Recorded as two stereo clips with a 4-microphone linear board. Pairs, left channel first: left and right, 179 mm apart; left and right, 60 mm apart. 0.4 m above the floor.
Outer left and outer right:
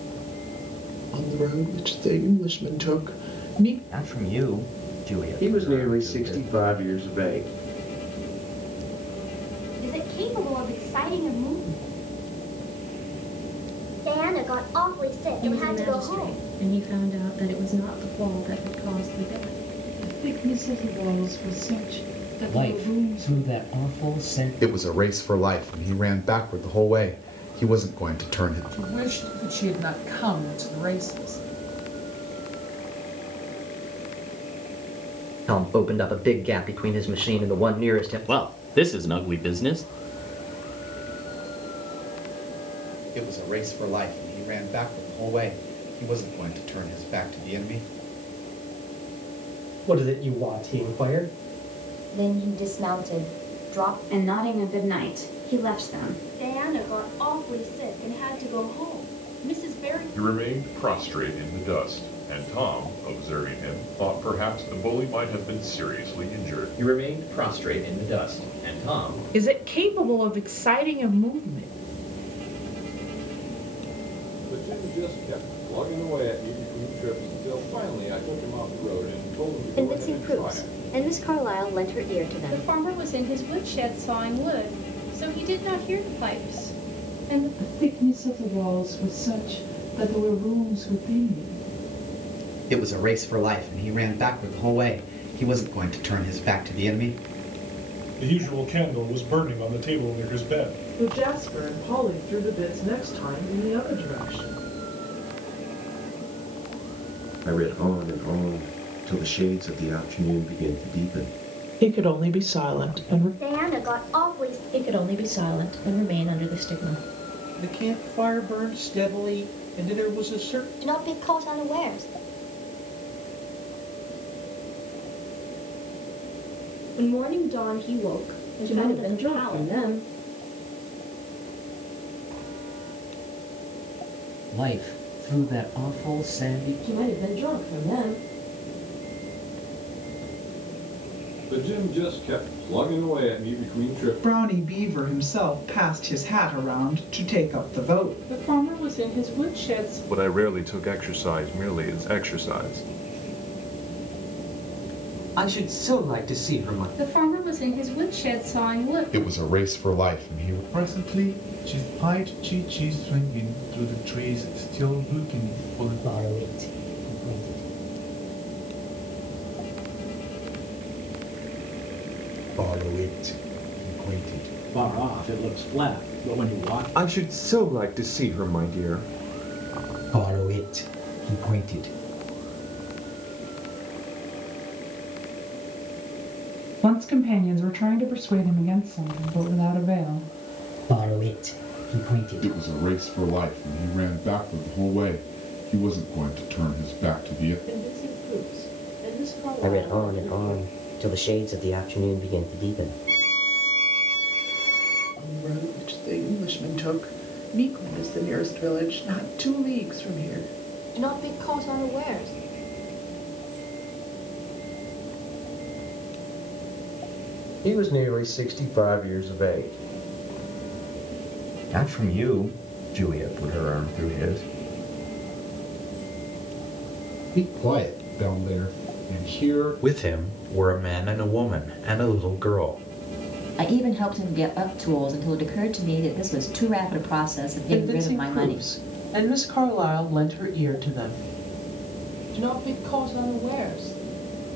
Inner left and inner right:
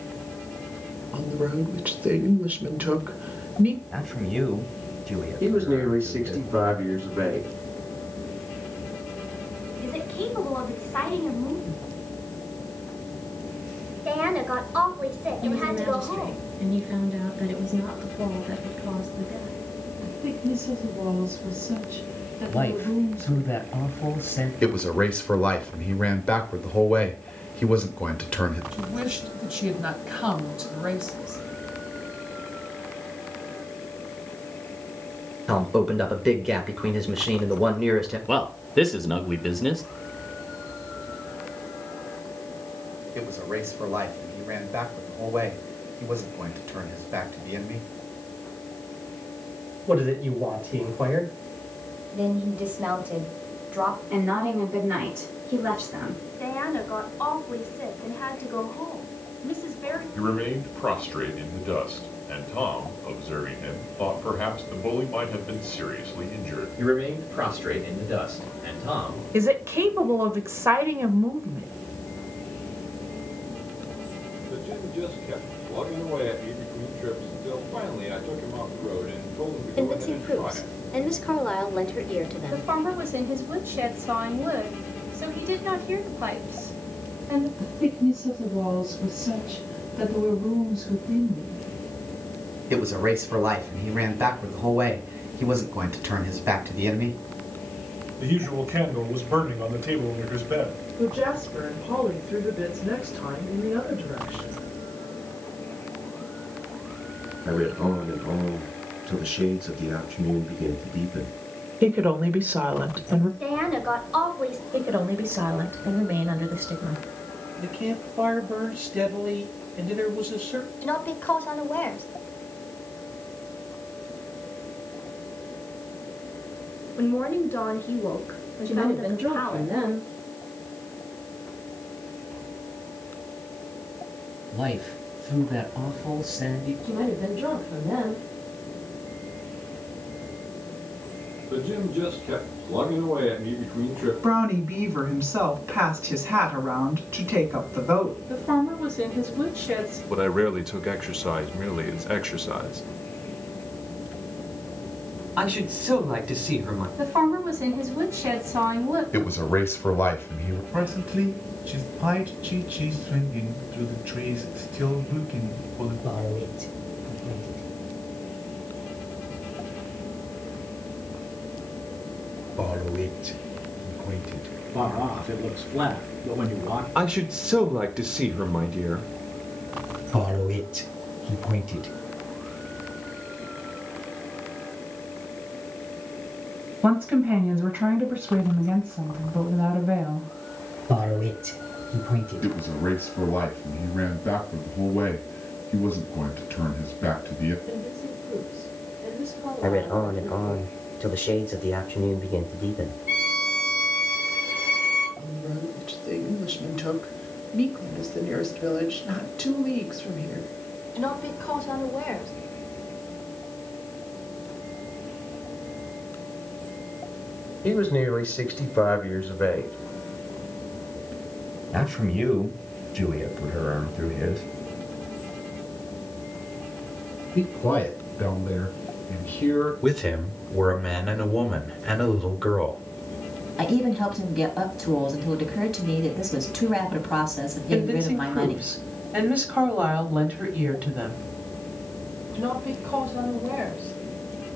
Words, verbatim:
on the road which the Englishman took. Me? Not from you, Julia. He was nearly sixty-five years of age. Is it capable of exciting a movement? Diana got awfully sick and had to go home. And he found out that it was not the fall that had caused the death. The thickness of the walls was such that life rooms through that awful scent. It was a race for life, and he ran backward the whole way. He wasn't going to turn him. He wished that she had not come to the races. Tom opened up a big gap between his machine and the one nearest him. Well, this is an ugly business. It was a race for life, and he ran backward the whole way. He wasn't going to turn his back to the enemy. What is it you want? He inquired. Then he dismounted, dropped, and nodding a good night, he left them. Diana got awfully sick and had to go home. Missus Barry... He remained prostrate in the dust, and Tom, observing him, thought perhaps the bully might have been seriously injured. He remained prostrate in the dust, and Tom... Is it capable of exciting a movement? The Jim just kept plugging away at me between trips until finally I took him off the road and told him to go ahead and try it. And Miss Carlyle lent her ear to them. The farmer was in his woodshed sawing wood, so he did not hear the pipes. And the thickness of the walls was such that there were rooms within them. It was a race for life, and he ran backward the whole way. He wasn't going to turn his back to the enemy. The usual candle was burning on the table near his bed. So Jasper and Polly threw the bits next time in the other direction. I read on and on till the shades of the afternoon began to deepen. He could only be silent and... Diana got awfully... He could only be silent and remain under the stigma. The campfire burned steadily, and there was a certain... Do not be caught unawares. When morning dawned, he woke. And she might have been drunk by then. Life through that awful sandy... She might have been drunk from then. But Jim just kept plugging away at me between trips. Brownie Beaver himself passed his hat around to take up the vote. The farmer was in his woodsheds. But I rarely took exercise merely as exercise. I should so like to see her money. The farmer was in his woodshed sawing wood. It was a race for life, and he... Presently, she spied Chi-Chi swinging through the trees, still looking for the... Borrow it. Completed. Borrow it. Completed. Far off, it looks flat, but when you walk... I should so like to see her, my dear. Borrow it. He pointed. Blunt's companions were trying to persuade him against something, but without avail. Borrow it. He pointed. It was a race for life, and he ran backward the whole way. He wasn't going to turn his back to the... Convincing proofs. And this I read on and on, till the shades of the afternoon began to deepen. On the road which the Englishman took, Meekland is the nearest village, not two leagues from here. Do not be caught unawares. He was nearly sixty-five years of age. Not from you. Julia put her arm through his. Be quiet down there. And here... With him were a man and a woman and a little girl. I even helped him get up tools until it occurred to me that this was too rapid a process of getting rid of my money. And Miss Carlyle lent her ear to them. Do not be caught unawares.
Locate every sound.
1.1 s a woman speaking: 30° right (ahead or behind), 1.0 m
3.9 s a man speaking: centre (ahead or behind), 1.7 m
5.4 s a man speaking: 45° right (ahead or behind), 4 m
9.8 s a woman speaking: 20° left (ahead or behind), 3 m
14.1 s a woman speaking: 20° right (ahead or behind), 1.8 m
15.4 s a woman speaking: 20° right (ahead or behind), 6 m
20.0 s a woman speaking: 50° right (ahead or behind), 3.5 m
22.5 s a man speaking: 35° left (ahead or behind), 1.7 m
24.6 s a man speaking: 20° left (ahead or behind), 1.4 m
28.7 s a woman speaking: 15° right (ahead or behind), 2 m
35.5 s a man speaking: 5° right (ahead or behind), 1.1 m
38.3 s a man speaking: centre (ahead or behind), 0.8 m
43.1 s a man speaking: 50° right (ahead or behind), 1.7 m
49.9 s a man speaking: 30° right (ahead or behind), 1.6 m
52.1 s a woman speaking: 25° right (ahead or behind), 1.7 m
54.1 s a woman speaking: 35° right (ahead or behind), 5 m
56.4 s a woman speaking: 35° left (ahead or behind), 1.7 m
60.1 s a man speaking: 20° left (ahead or behind), 2.5 m
66.8 s a man speaking: 40° right (ahead or behind), 6.5 m
69.3 s a woman speaking: 50° right (ahead or behind), 1.1 m
74.5 s a man speaking: 35° right (ahead or behind), 6.5 m
79.8 s a woman speaking: 15° left (ahead or behind), 1.0 m
82.5 s a woman speaking: 45° right (ahead or behind), 1.8 m
87.6 s a woman speaking: 15° right (ahead or behind), 3 m
92.7 s a man speaking: 45° right (ahead or behind), 2.5 m
98.2 s a man speaking: 50° right (ahead or behind), 2.5 m
101.0 s a woman speaking: 30° right (ahead or behind), 4.5 m
107.5 s a man speaking: 20° right (ahead or behind), 3.5 m
111.8 s a woman speaking: 35° right (ahead or behind), 1.0 m
113.4 s a woman speaking: 15° right (ahead or behind), 2 m
114.7 s a woman speaking: 45° right (ahead or behind), 1.7 m
117.6 s a man speaking: 30° right (ahead or behind), 6 m
120.8 s a woman speaking: 35° left (ahead or behind), 1.1 m
127.0 s a woman speaking: 40° left (ahead or behind), 1.8 m
128.7 s a woman speaking: 45° right (ahead or behind), 6 m
134.5 s a man speaking: 15° right (ahead or behind), 3 m
136.8 s a woman speaking: 40° right (ahead or behind), 3.5 m
141.5 s a man speaking: 40° right (ahead or behind), 3.5 m
144.2 s a woman speaking: 50° right (ahead or behind), 3 m
148.3 s a woman speaking: 40° right (ahead or behind), 4.5 m
150.1 s a man speaking: 10° right (ahead or behind), 0.8 m
155.4 s a man speaking: 25° right (ahead or behind), 2.5 m
157.0 s a woman speaking: 60° right (ahead or behind), 3.5 m
159.1 s a man speaking: 45° left (ahead or behind), 1.2 m
160.7 s a man speaking: 30° right (ahead or behind), 2.5 m
166.0 s a man speaking: 15° right (ahead or behind), 6.5 m
172.6 s a man speaking: 20° right (ahead or behind), 1.5 m
174.7 s a man speaking: 40° right (ahead or behind), 4.5 m
176.9 s a man speaking: 15° right (ahead or behind), 0.8 m
180.1 s a man speaking: 20° right (ahead or behind), 3.5 m
186.8 s a woman speaking: 30° right (ahead or behind), 1.9 m
190.9 s a man speaking: 40° right (ahead or behind), 5.5 m
192.4 s a man speaking: 40° left (ahead or behind), 2.5 m
197.7 s a woman speaking: 35° right (ahead or behind), 6 m
199.6 s a man speaking: 30° left (ahead or behind), 1.1 m
203.1 s a violin: 40° right (ahead or behind), 4 m
205.2 s a woman speaking: 10° left (ahead or behind), 2 m
210.9 s a woman speaking: 20° left (ahead or behind), 1.4 m
217.6 s a man speaking: 20° left (ahead or behind), 1.8 m
221.7 s a man speaking: 5° right (ahead or behind), 2.0 m
227.3 s a man speaking: 35° left (ahead or behind), 1.7 m
229.8 s a man speaking: centre (ahead or behind), 1.5 m
233.6 s a woman speaking: 5° right (ahead or behind), 2.5 m
237.7 s a woman speaking: 25° right (ahead or behind), 2.5 m
242.3 s a woman speaking: 30° right (ahead or behind), 1.9 m